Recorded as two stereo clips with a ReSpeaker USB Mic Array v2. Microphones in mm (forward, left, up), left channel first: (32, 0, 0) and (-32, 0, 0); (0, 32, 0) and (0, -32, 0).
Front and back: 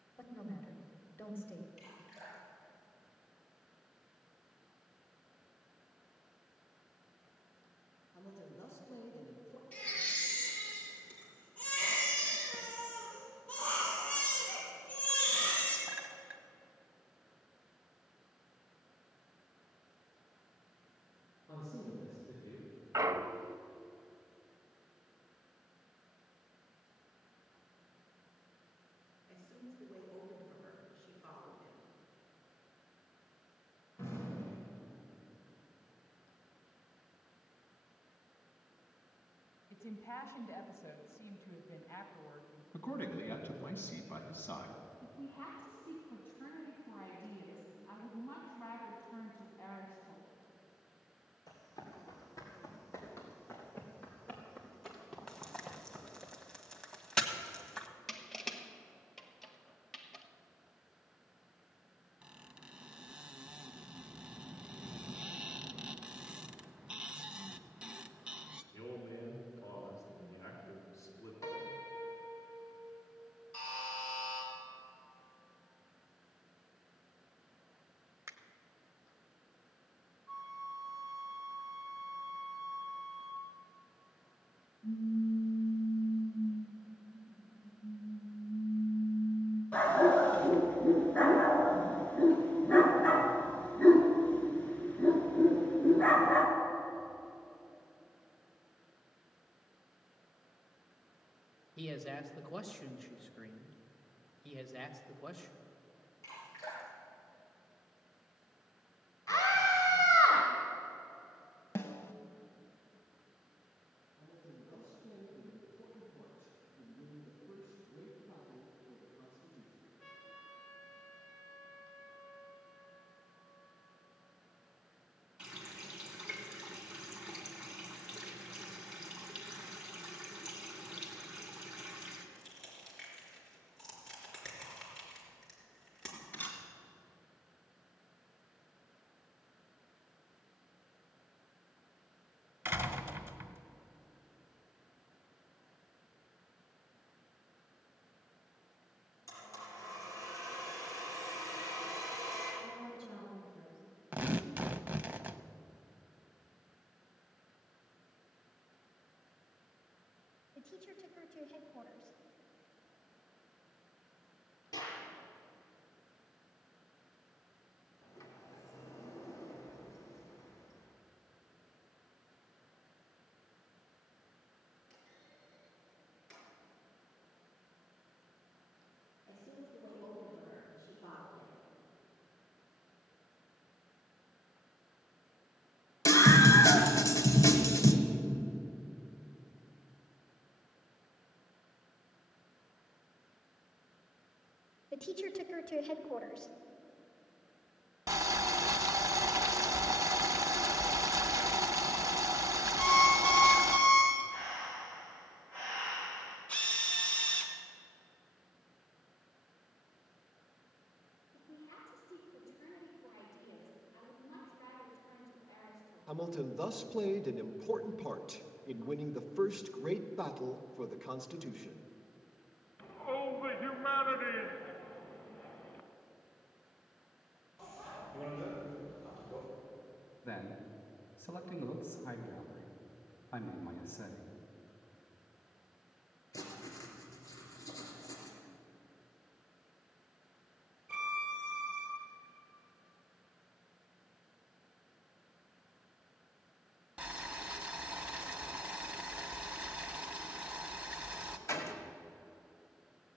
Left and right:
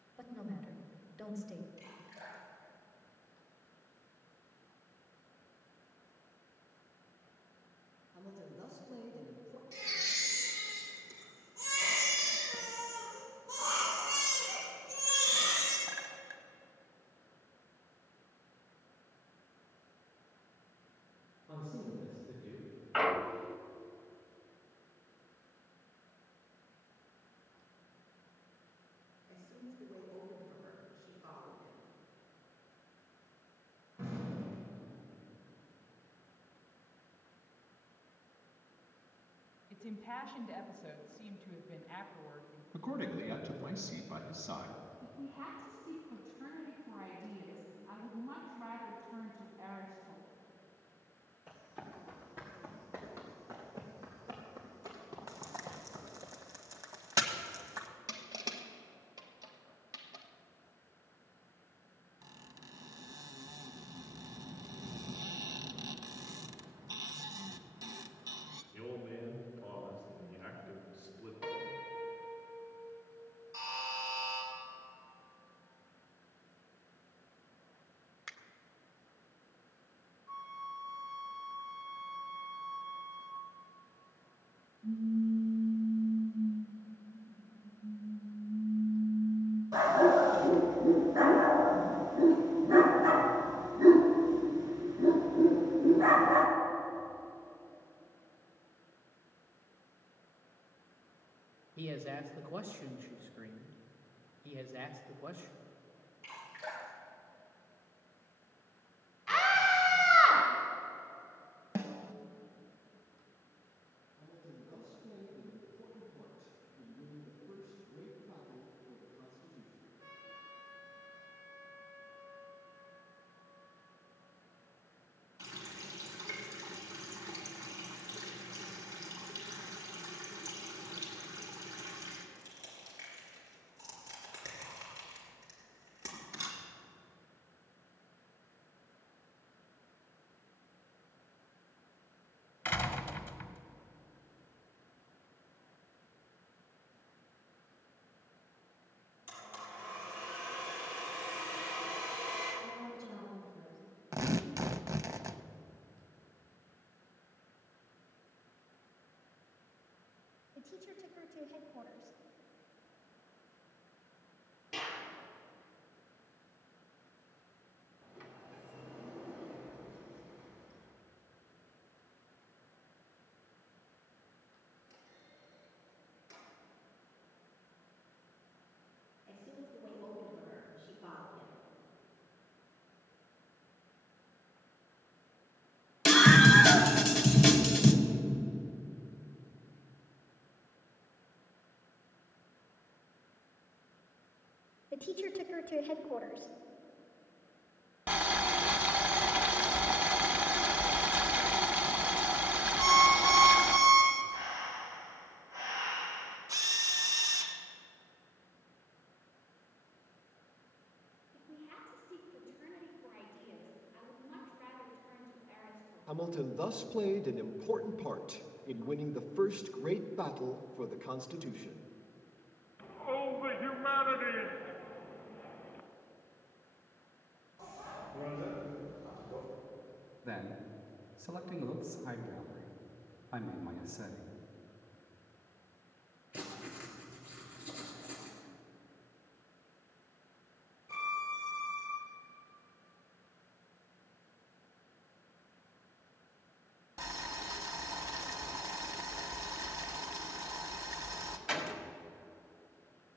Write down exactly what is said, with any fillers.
But no matter. Don't stay. Hamilton last played in on singles debut. As soon as the way opened for her, she followed him. Its impassioned episodes seem to have been afterward. Accordingly, I took my seat by his side. If we had to seek fraternity for ideas, I would much rather turn to Aristotle. The old man paused in the act of split. He has asked the question, she screamed. He has asked the question. Ah! Hamilton thus played an important part in winning the first great battle for the Constitution. Jonathan first. The teacher took her to headquarters. As soon as the way opened for her, she followed him. The teacher took her to headquarters. If we had to seek fraternity for ideas, I would much rather turn to Aristotle. Hamilton thus played an important part in winning the first great battle for the Constitution. Oh, the humanities! Then, selecting Oath's hide gallery, I made my essay.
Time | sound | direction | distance
0.2 | a woman speaking | 5° right | 1.5 m
1.8 | dripping | 95° right | 7 m
8.1 | a man speaking | 50° right | 3.5 m
9.7 | a baby crying | 70° right | 4 m
15.9 | a clink | 120° right | 1.1 m
21.5 | a man speaking | 45° right | 5.5 m
22.9 | a clunk | 170° right | 0.5 m
29.3 | a woman speaking | 85° right | 4.5 m
34.0 | an explosion | 45° right | 4 m
39.7 | a woman speaking | 25° left | 1.4 m
42.7 | a man speaking | 50° right | 2 m
45.0 | a woman speaking | 50° right | 2.5 m
51.5 | running footsteps | 20° right | 5 m
55.3 | frying | 80° right | 1.4 m
58.1 | crushing | 85° right | 1.0 m
62.2 | a squeak | 105° right | 0.6 m
68.7 | a man speaking | 30° right | 3.5 m
71.4 | a piano | 20° right | 2.5 m
73.5 | a buzzer | 70° right | 4.5 m
78.3 | a finger snap | 175° left | 0.9 m
80.3 | a flute | 85° right | 2.0 m
84.8 | a pop | 35° right | 2.5 m
89.7 | a dog barking | 70° right | 1.9 m
101.8 | a man speaking | 90° right | 1.1 m
106.2 | dripping | 40° right | 5.5 m
109.3 | a scream | straight ahead | 1.9 m
111.8 | a snare drum | 45° right | 0.9 m
114.2 | a man speaking | 50° right | 3.5 m
120.0 | a trumpet | 85° right | 4.5 m
125.4 | a running tap | 105° right | 2.5 m
132.3 | crushing | 85° right | 3.5 m
136.3 | a camera shutter | 60° right | 2 m
142.7 | a door slam | 145° left | 1.2 m
149.3 | a blender | 35° right | 6 m
152.6 | a woman speaking | 100° right | 6.5 m
154.1 | tearing paper | 120° right | 0.5 m
160.6 | a woman speaking | 75° right | 1.7 m
164.7 | a clap | 5° right | 6.5 m
168.0 | a sliding door | 25° right | 2.0 m
174.9 | a clunk | 85° right | 5.5 m
179.3 | a woman speaking | 35° right | 6 m
186.1 | a scream | straight ahead | 2.0 m
194.9 | a woman speaking | 65° left | 0.9 m
198.1 | boiling | 150° right | 0.8 m
202.8 | an alarm clock | 75° right | 4.5 m
204.3 | breathing | 75° right | 4.5 m
206.5 | a drill | 70° right | 1.5 m
211.3 | a woman speaking | 30° right | 5.5 m
216.1 | a man speaking | 105° right | 0.9 m
222.8 | a shout | 50° left | 1.3 m
227.6 | a bicycle bell | 85° right | 6.5 m
230.2 | a man speaking | 45° right | 1.9 m
236.3 | writing | 25° right | 3 m
240.9 | a violin | 105° right | 3.5 m
247.0 | boiling | 115° right | 1.1 m
251.5 | a door slam | 15° right | 1.5 m